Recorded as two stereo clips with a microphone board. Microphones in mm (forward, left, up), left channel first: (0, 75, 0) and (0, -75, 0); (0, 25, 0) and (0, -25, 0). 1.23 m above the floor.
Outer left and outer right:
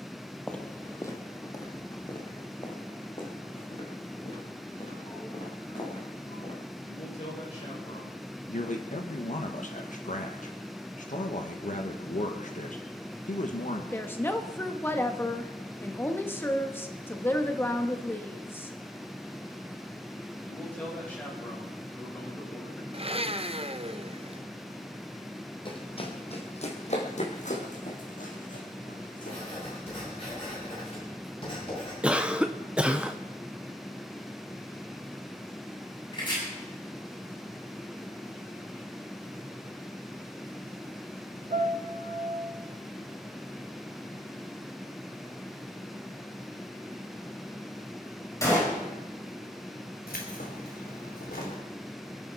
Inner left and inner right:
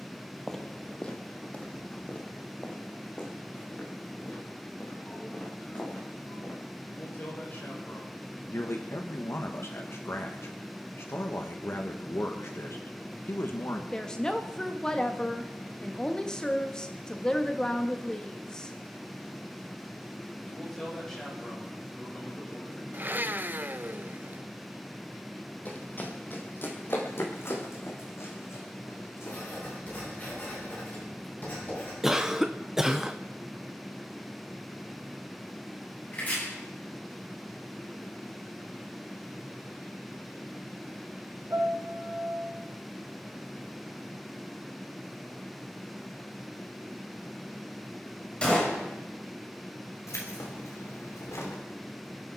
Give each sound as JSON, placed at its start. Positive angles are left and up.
{"t": 0.5, "sound": "footsteps", "side_deg": 5, "distance_m": 1.3}
{"t": 6.8, "sound": "a man speaking", "side_deg": 45, "distance_m": 5.0}
{"t": 8.5, "sound": "a man speaking", "side_deg": 55, "distance_m": 1.4}
{"t": 13.9, "sound": "a woman speaking", "side_deg": 15, "distance_m": 1.5}
{"t": 20.4, "sound": "a man speaking", "side_deg": 10, "distance_m": 7.0}
{"t": 22.9, "sound": "a blender", "side_deg": -40, "distance_m": 0.7}
{"t": 25.6, "sound": "running footsteps", "side_deg": 35, "distance_m": 2.5}
{"t": 29.2, "sound": "writing", "side_deg": 40, "distance_m": 9.5}
{"t": 32.0, "sound": "a cough", "side_deg": -5, "distance_m": 0.8}
{"t": 36.1, "sound": "chopping", "side_deg": 30, "distance_m": 9.0}
{"t": 41.5, "sound": "a piano", "side_deg": -70, "distance_m": 5.0}
{"t": 48.4, "sound": "a gunshot", "side_deg": 20, "distance_m": 5.0}
{"t": 50.1, "sound": "keys jangling", "side_deg": 85, "distance_m": 3.0}